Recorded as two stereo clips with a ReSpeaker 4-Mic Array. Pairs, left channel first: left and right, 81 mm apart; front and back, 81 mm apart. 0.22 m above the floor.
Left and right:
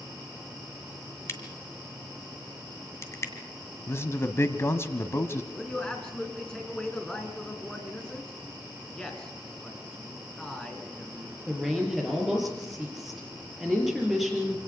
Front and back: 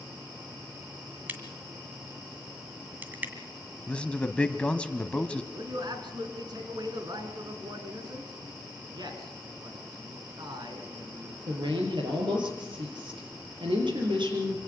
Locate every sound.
1.3 s a crack: 120° left, 2 m
3.9 s a man speaking: 65° left, 1.2 m
5.5 s a man speaking: 170° left, 3 m
11.5 s a woman speaking: straight behind, 5.5 m